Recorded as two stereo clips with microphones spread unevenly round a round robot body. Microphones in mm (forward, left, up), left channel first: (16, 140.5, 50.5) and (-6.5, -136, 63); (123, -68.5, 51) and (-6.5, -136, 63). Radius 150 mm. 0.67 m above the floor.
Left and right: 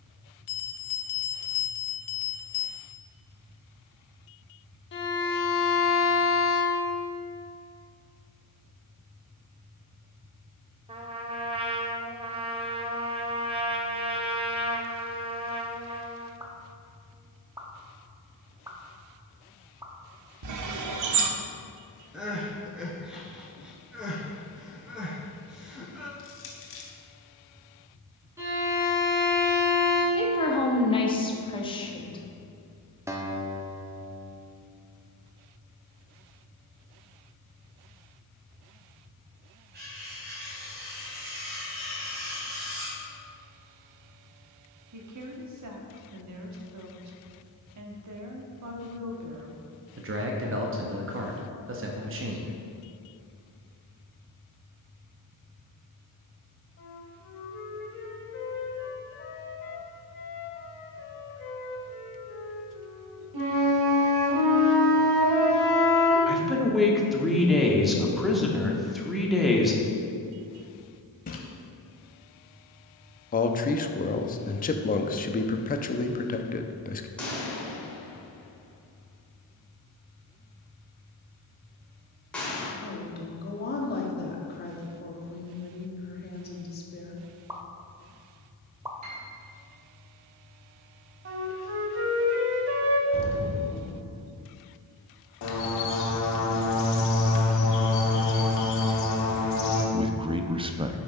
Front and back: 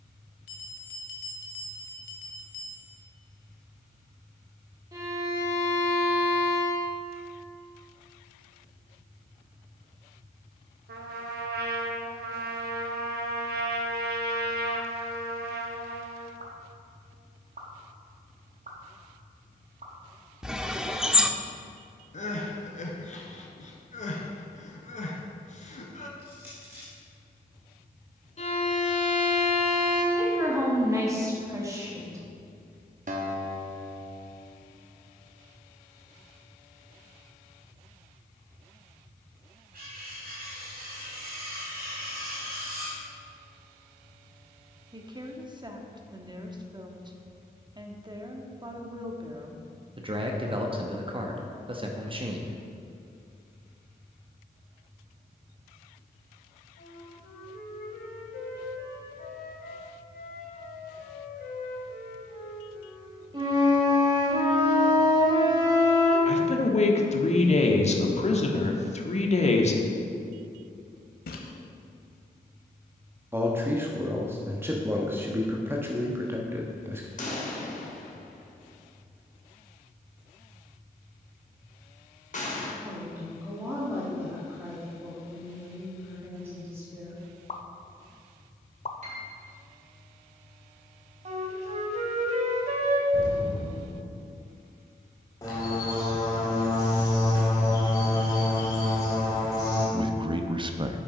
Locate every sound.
0.5 s a bell: 50° left, 0.7 m
4.9 s a violin: 130° left, 1.2 m
10.9 s a trumpet: 165° right, 0.6 m
16.4 s a pop: 175° right, 1.1 m
20.4 s a bird: 65° right, 0.8 m
22.1 s crying: 10° right, 1.7 m
26.2 s crushing: 125° left, 1.5 m
28.4 s a violin: 15° right, 3 m
30.1 s a woman speaking: 145° left, 1.3 m
33.1 s a guitar: 175° right, 0.9 m
39.7 s cutlery clinking: 150° right, 3.5 m
44.9 s a woman speaking: 90° right, 1.3 m
50.0 s a man speaking: 110° right, 1.0 m
56.8 s a flute: 35° left, 2 m
63.3 s a flute: 95° right, 2.5 m
66.3 s a man speaking: 5° right, 1.3 m
71.3 s a splash: 25° left, 1.1 m
73.3 s a man speaking: 130° left, 0.8 m
77.2 s a pop: straight ahead, 2.5 m
82.8 s a woman speaking: 130° left, 1.6 m
87.5 s a pop: 15° right, 0.8 m
89.0 s a piano: 120° right, 3 m
91.2 s a flute: 135° right, 0.8 m
93.1 s an explosion: 155° left, 0.9 m
95.4 s a bird: 100° left, 1.3 m
99.9 s a man speaking: 150° right, 0.6 m